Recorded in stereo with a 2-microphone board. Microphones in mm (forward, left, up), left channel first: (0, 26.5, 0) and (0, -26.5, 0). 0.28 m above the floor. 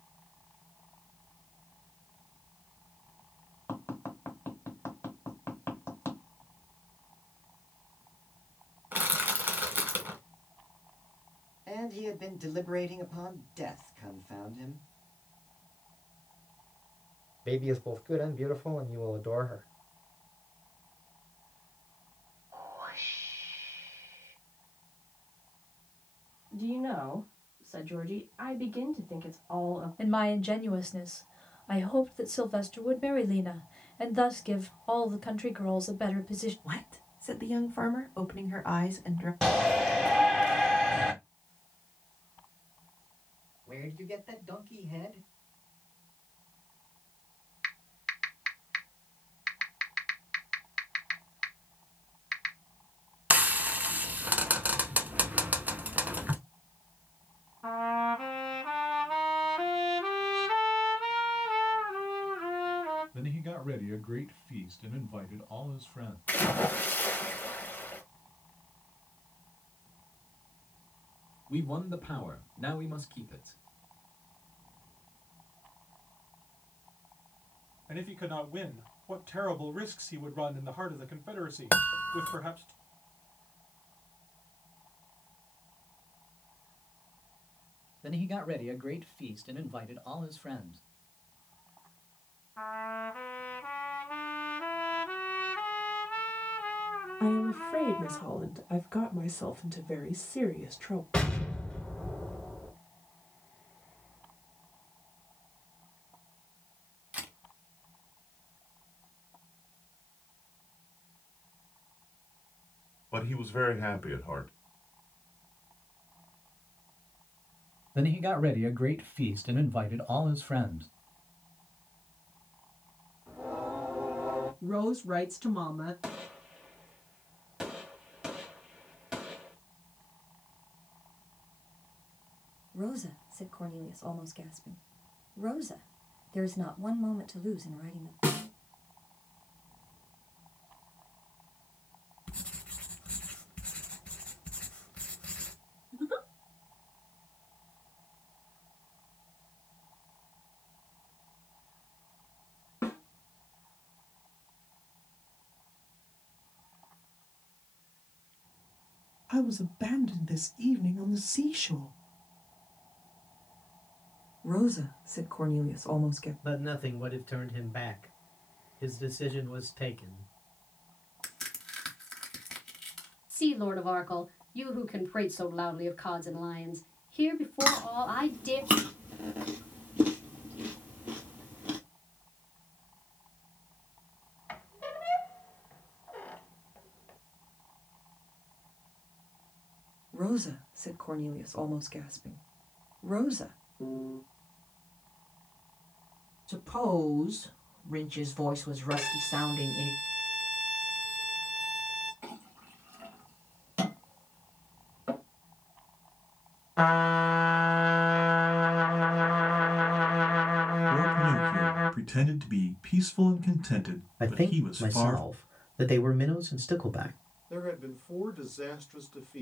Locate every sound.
3.7 s tapping: 45° left (ahead or behind), 1.4 m
8.9 s crushing: 35° right (ahead or behind), 1.5 m
11.7 s a man speaking: 10° right (ahead or behind), 2 m
17.4 s a man speaking: 10° right (ahead or behind), 1.2 m
22.5 s a whoosh: 60° right (ahead or behind), 1.2 m
26.5 s a woman speaking: 35° right (ahead or behind), 1.4 m
30.0 s a woman speaking: 15° left (ahead or behind), 1.0 m
36.6 s a woman speaking: 35° left (ahead or behind), 1.9 m
39.4 s a shout: 10° left (ahead or behind), 1.2 m
43.7 s a man speaking: 25° right (ahead or behind), 3 m
47.6 s typing on a keyboard: 10° left (ahead or behind), 1.1 m
53.3 s frying: 30° right (ahead or behind), 0.6 m
57.6 s a trumpet: 5° right (ahead or behind), 2.5 m
63.1 s a man speaking: 15° right (ahead or behind), 1.5 m
66.3 s a splash: 35° left (ahead or behind), 0.8 m
71.5 s a man speaking: 35° left (ahead or behind), 1.8 m
77.9 s a man speaking: 35° right (ahead or behind), 2 m
81.7 s a chime: 30° left (ahead or behind), 0.6 m
88.0 s a man speaking: 5° right (ahead or behind), 0.9 m
92.6 s a trumpet: 25° left (ahead or behind), 0.9 m
97.2 s a woman speaking: 10° left (ahead or behind), 1.2 m
101.1 s an explosion: 10° left (ahead or behind), 1.3 m
107.1 s a camera shutter: 20° right (ahead or behind), 1.6 m
113.1 s a man speaking: 45° left (ahead or behind), 1.7 m
118.0 s a man speaking: 35° right (ahead or behind), 1.1 m
123.3 s singing: 25° right (ahead or behind), 2.5 m
124.6 s a woman speaking: centre (ahead or behind), 2.5 m
126.0 s a gunshot: 10° right (ahead or behind), 1.7 m
132.7 s a woman speaking: 5° left (ahead or behind), 1.6 m
138.2 s a snare drum: 35° right (ahead or behind), 1.6 m
142.3 s writing: 20° left (ahead or behind), 0.6 m
145.9 s a giggle: 30° right (ahead or behind), 0.7 m
152.8 s a snare drum: 60° left (ahead or behind), 2.0 m
159.3 s a man speaking: 10° right (ahead or behind), 1.7 m
164.4 s a woman speaking: 40° left (ahead or behind), 1.7 m
166.4 s a man speaking: 40° left (ahead or behind), 1.7 m
171.2 s a crack: 5° left (ahead or behind), 1.3 m
173.3 s a woman speaking: 30° left (ahead or behind), 1.8 m
177.6 s chewing: 30° right (ahead or behind), 1.7 m
184.5 s a squeak: 30° left (ahead or behind), 0.7 m
190.1 s a woman speaking: 25° right (ahead or behind), 0.9 m
193.8 s a piano: 35° left (ahead or behind), 0.9 m
196.5 s a woman speaking: 10° right (ahead or behind), 2.5 m
198.9 s a violin: 20° right (ahead or behind), 1.0 m
202.2 s a clink: 40° right (ahead or behind), 2 m
206.8 s a trumpet: 5° left (ahead or behind), 0.8 m
210.9 s a man speaking: centre (ahead or behind), 1.8 m
214.2 s a man speaking: 35° right (ahead or behind), 1.9 m
217.5 s a man speaking: 5° left (ahead or behind), 1.4 m